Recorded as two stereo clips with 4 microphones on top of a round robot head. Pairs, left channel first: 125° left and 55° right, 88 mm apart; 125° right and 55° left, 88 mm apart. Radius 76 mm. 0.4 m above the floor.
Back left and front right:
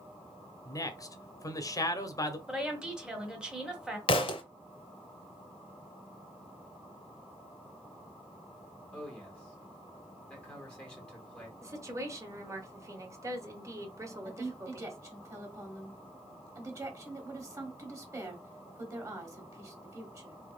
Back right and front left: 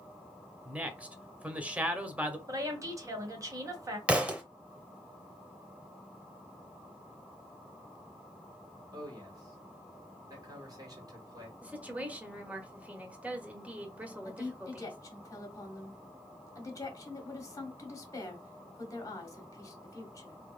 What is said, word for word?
Next, from the shadows by the... But I am detailing a chain of fact... Oh, yes. That conversation took place. The situation, remarked the Phoenix, does indeed bristle with difficulties. A deep dejection fell upon them. A dejection that would have sunk to despair, could their eyes have pierced the future.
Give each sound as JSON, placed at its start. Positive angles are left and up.
{"t": 0.7, "sound": "a man speaking", "azimuth_deg": 125, "distance_m": 1.0}
{"t": 2.5, "sound": "a woman speaking", "azimuth_deg": 20, "distance_m": 1.5}
{"t": 4.1, "sound": "a thud", "azimuth_deg": 135, "distance_m": 0.7}
{"t": 8.9, "sound": "a man speaking", "azimuth_deg": 55, "distance_m": 1.7}
{"t": 11.6, "sound": "a woman speaking", "azimuth_deg": -15, "distance_m": 1.3}
{"t": 14.2, "sound": "a woman speaking", "azimuth_deg": -90, "distance_m": 1.6}